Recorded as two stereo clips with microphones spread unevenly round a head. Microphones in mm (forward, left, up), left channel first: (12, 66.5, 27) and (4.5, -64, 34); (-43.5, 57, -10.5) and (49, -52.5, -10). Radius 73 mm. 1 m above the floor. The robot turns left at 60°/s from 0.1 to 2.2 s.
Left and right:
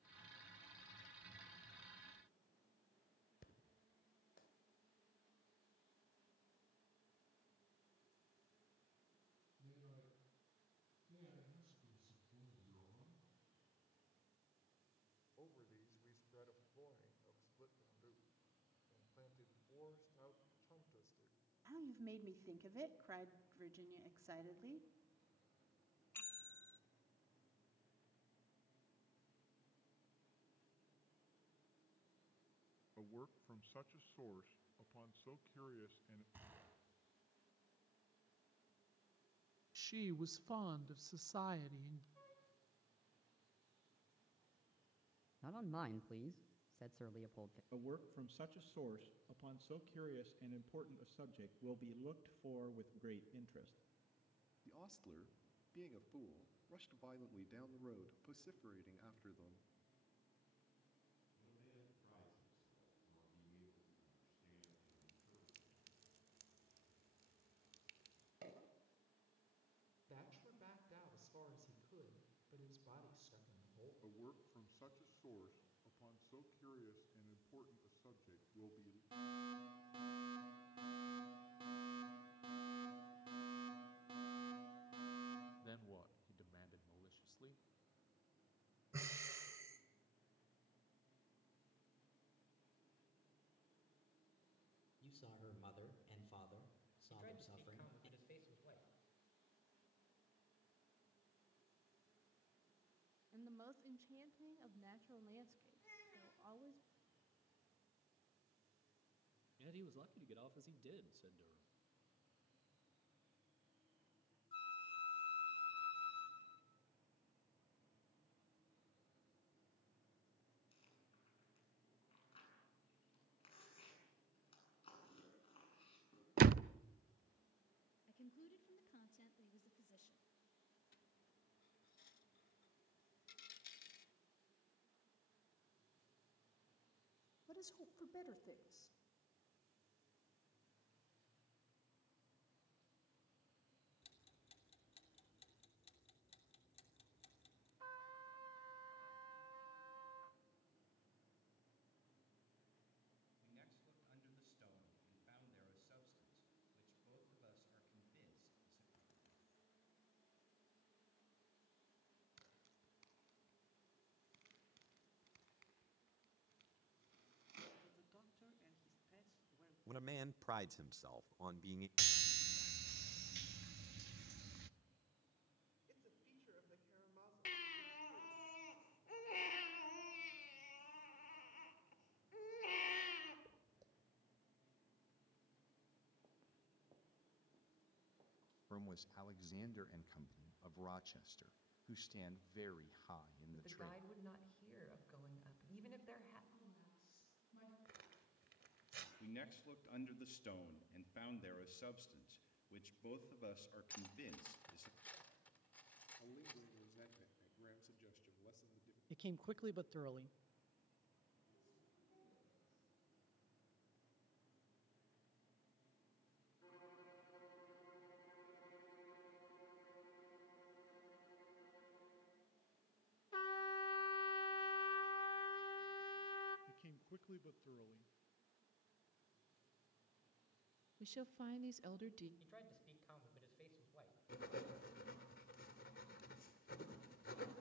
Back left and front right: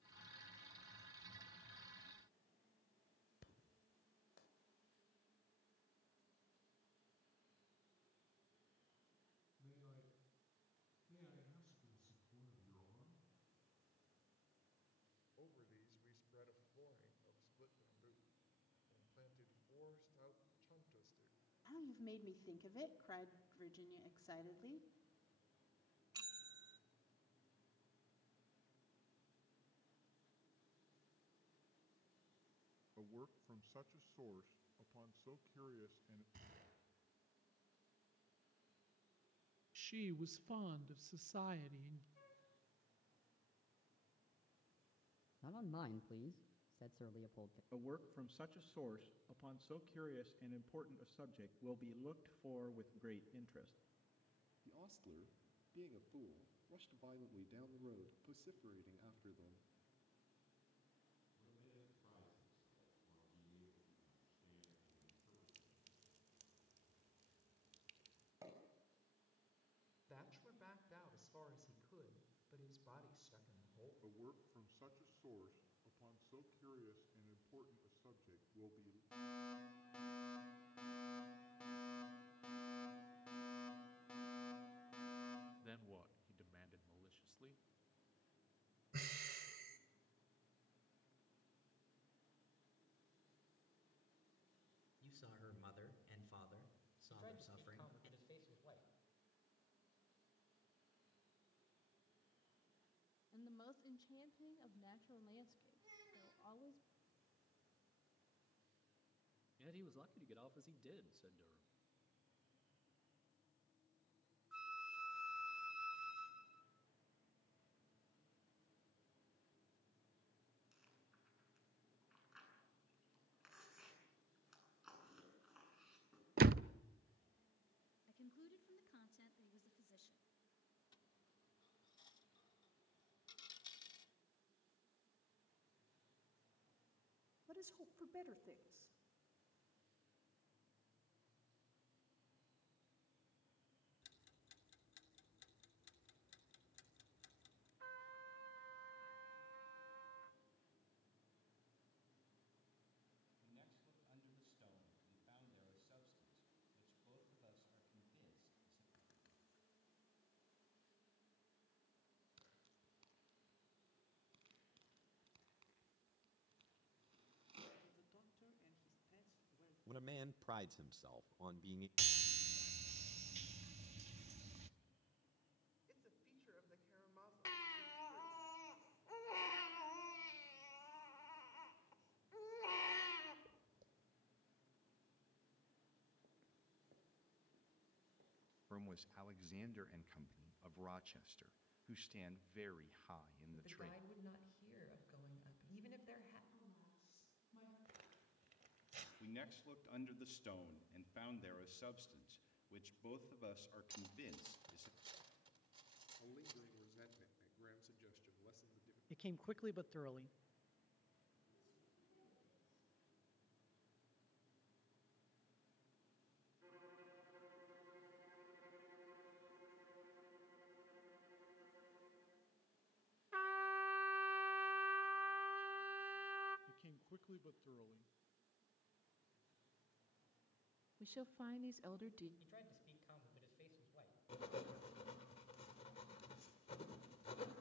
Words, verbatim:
May I, may I ask you to support your arm? Over these we spread a flooring of split bamboo and planted four stout chonta sticks. Now you've made me think of it, cried Virginia excitedly. A work from such a source upon so curious and... She was fond of society and... Not on mine, please, said Sir Leopold. A work from such a source upon so curious and important a subject will be looked for with great interest. The ostler, being a fool, rushed violently down the road, vociferating after them. No man prizes for being able to understand and interpret. Thatcher backed out as far as he could, but his body stuck in the hole. A work from such a source upon so curious and important a subject will be... Then what? He demanded maliciously. You saw her mother and father, saw their suffering. Calm, but his face was white. And the most enchanting of natural landscapes, they'll always... Yet he was lucky to get off as he did, said Durham. I concluded from the content that he was a physician. Let us hope for better things. We next looked under the stone and found there a substance which both of us are convinced is a... And his test went... When a man prides himself on being... It's a feature of the Karamazov. Firm was Alexander and Company of Rochester, who stand very high in the, the trade. The guide would not hear of going up, even if there had... Alas, my... We next looked under the stone and found there a substance which both of us are convinced is a... A lingering resentment at Graham's suggestion lessened the difficulty. It came quickly but thoroughly. It came quickly but thoroughly. We shall find these elder de... He tried to speak calmly, but his face was white.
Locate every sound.
3.4 s an explosion: 110° left, 2 m
9.6 s a man speaking: 145° right, 7 m
15.4 s a man speaking: 155° left, 2.5 m
21.6 s a woman speaking: 165° right, 1.9 m
26.1 s a bell: 10° left, 0.8 m
33.0 s a man speaking: 15° left, 0.8 m
36.3 s a gunshot: 20° right, 4.5 m
39.8 s a woman speaking: 40° right, 0.6 m
42.1 s a flute: 165° left, 5 m
45.4 s a man speaking: 165° left, 0.6 m
47.7 s a man speaking: 135° right, 1.2 m
54.6 s a man speaking: straight ahead, 2.0 m
61.4 s a man speaking: 75° left, 9 m
64.6 s dripping: 95° right, 2.5 m
68.4 s a pop: 120° right, 7 m
70.1 s a woman speaking: 140° right, 3.5 m
74.0 s a man speaking: 20° left, 2 m
79.1 s a fire alarm: 145° right, 6 m
85.6 s a man speaking: 35° left, 1.3 m
88.9 s breathing: 25° right, 2.5 m
95.0 s a man speaking: 135° left, 3.5 m
97.1 s a man speaking: 65° left, 5 m
103.3 s a woman speaking: 165° right, 1.4 m
105.8 s a child speaking: 15° left, 5.5 m
109.6 s a man speaking: 135° right, 1.1 m
114.5 s a flute: 35° left, 1.6 m
120.7 s chewing: 35° left, 9.5 m
126.4 s a door slam: 80° right, 0.5 m
128.1 s a woman speaking: 115° left, 1.7 m
130.9 s a dropped coin: 70° left, 0.9 m
137.5 s a woman speaking: 25° left, 2.5 m
144.0 s ticking: 130° left, 3 m
147.8 s a trumpet: 35° right, 1.5 m
153.4 s a man speaking: 105° right, 6 m
158.9 s writing: 130° left, 7.5 m
162.4 s a crack: 105° right, 5.5 m
167.8 s a man speaking: 175° left, 3 m
169.9 s a man speaking: 60° right, 0.5 m
172.0 s a chime: 95° right, 0.9 m
175.9 s a woman speaking: 135° right, 4.5 m
177.4 s a baby crying: 60° left, 3 m
183.4 s footsteps: 35° right, 1.8 m; by 189.7 s 40° right, 5.5 m
188.7 s a man speaking: 30° left, 0.9 m
193.5 s a woman speaking: 170° left, 4 m
196.5 s a woman speaking: 80° left, 10 m
197.8 s tearing paper: 90° right, 3.5 m
199.2 s a man speaking: 90° left, 2 m
203.9 s cutlery clinking: 5° left, 2.5 m
206.2 s a man speaking: 110° left, 2.5 m
209.1 s a man speaking: 145° right, 0.6 m
211.5 s a woman speaking: 125° left, 9 m
216.6 s a violin: 25° left, 4.5 m
223.3 s a trumpet: 30° left, 1.5 m
226.7 s a man speaking: 80° left, 0.8 m
231.0 s a woman speaking: 130° right, 1.2 m
232.4 s a man speaking: 170° left, 5.5 m
234.3 s writing: 80° left, 3 m